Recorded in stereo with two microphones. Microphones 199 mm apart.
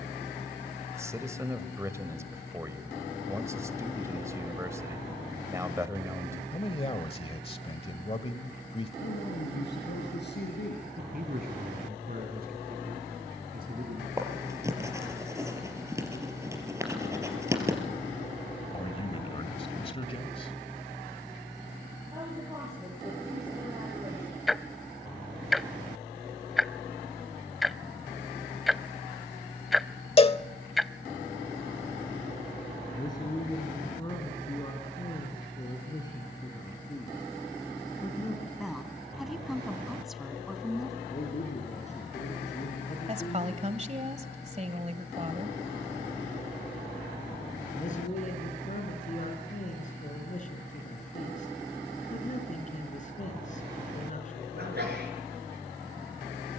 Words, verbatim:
A citizen of Britain is before you, once a student in his university, now better known to... How many hours he had spent in rubbing, grief... You suppose the C D, English version, where it was is the living... Are you in earnest, Mister Jenks? How is it possible to refuse an evaluation? This union confirms you are paying for admission to my fees. Belle, have you come from Oxford or from Milford? Old Liverwalsh reported that you were in the public... Has Polly come, she asked, seeing only her father. Miss Williams confirms you are paying for admission to my feast, but nothing can dispense with the nuptial vows.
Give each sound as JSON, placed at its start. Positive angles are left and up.
{"t": 0.9, "sound": "a man speaking", "side_deg": -15, "distance_m": 1.6}
{"t": 6.5, "sound": "a man speaking", "side_deg": 30, "distance_m": 1.3}
{"t": 9.0, "sound": "a man speaking", "side_deg": 60, "distance_m": 4.0}
{"t": 11.0, "sound": "a man speaking", "side_deg": -50, "distance_m": 2.5}
{"t": 14.2, "sound": "writing", "side_deg": -15, "distance_m": 4.0}
{"t": 18.7, "sound": "a man speaking", "side_deg": 30, "distance_m": 1.9}
{"t": 22.1, "sound": "a woman speaking", "side_deg": -15, "distance_m": 9.5}
{"t": 24.5, "sound": "ticking", "side_deg": 0, "distance_m": 0.6}
{"t": 30.2, "sound": "a cowbell", "side_deg": 30, "distance_m": 0.7}
{"t": 32.9, "sound": "a man speaking", "side_deg": 20, "distance_m": 3.5}
{"t": 38.6, "sound": "a woman speaking", "side_deg": 0, "distance_m": 2.0}
{"t": 41.1, "sound": "a man speaking", "side_deg": 35, "distance_m": 4.0}
{"t": 43.1, "sound": "a woman speaking", "side_deg": -35, "distance_m": 1.5}
{"t": 47.7, "sound": "a man speaking", "side_deg": 40, "distance_m": 5.0}
{"t": 54.6, "sound": "a sneeze", "side_deg": -55, "distance_m": 4.0}